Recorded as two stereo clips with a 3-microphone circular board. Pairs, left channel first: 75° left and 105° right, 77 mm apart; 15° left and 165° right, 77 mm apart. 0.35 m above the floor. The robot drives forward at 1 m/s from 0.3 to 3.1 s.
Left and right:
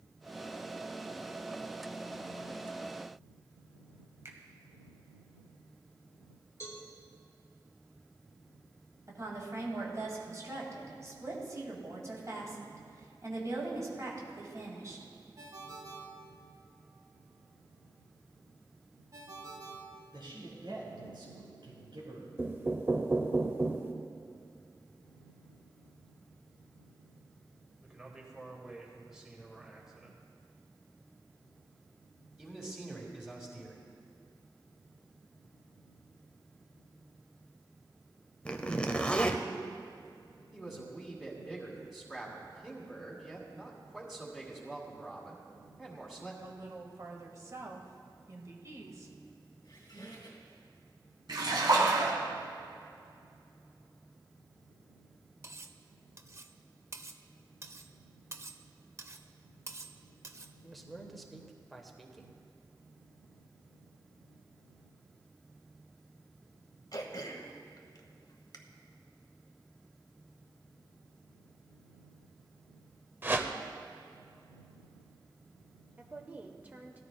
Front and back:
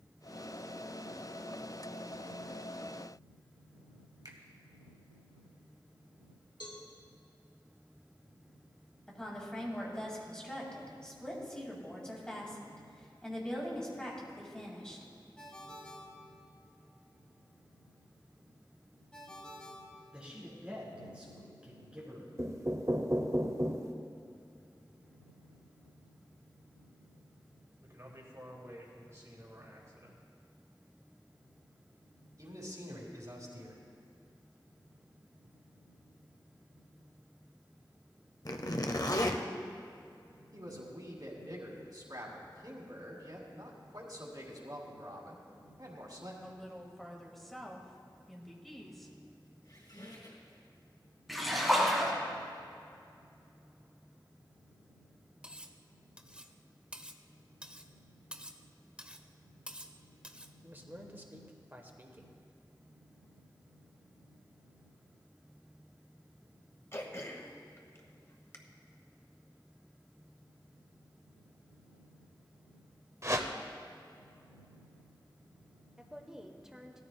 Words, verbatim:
Upon the framework thus constructed, split cedar boards are fastened, and the building is practically finished. The sheet of debt is give her. We cannot be far away from the scene of our accident. Even the scenery is austere. He was a wee bit bigger than Scrabble Kingbird, yet not quite so big as Welcome Robin, and more slim. A little farther south, in the east, you must learn to speak by speaking. Eponine turned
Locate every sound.
4.2 s a finger snap: 150° right, 1.4 m
6.6 s a cowbell: 25° left, 2.5 m
9.1 s a woman speaking: 65° right, 2.5 m
15.4 s a ringtone: 65° right, 2 m
20.1 s a man speaking: 90° right, 4.5 m
22.4 s knocking: 150° right, 0.7 m
27.8 s a man speaking: straight behind, 1.5 m
32.4 s a man speaking: 175° left, 2.5 m
38.5 s a zipper: 5° left, 0.7 m
40.5 s a man speaking: 170° left, 2 m
46.4 s a woman speaking: 70° right, 1.5 m
49.6 s a squeak: 45° left, 3 m
51.3 s a splash: 75° right, 1.9 m
55.4 s cutlery clinking: 100° right, 0.5 m
60.6 s a man speaking: 165° left, 1.0 m
66.9 s throat clearing: 60° left, 1.1 m
73.2 s a whoosh: 150° right, 0.7 m
76.0 s a woman speaking: 100° right, 0.9 m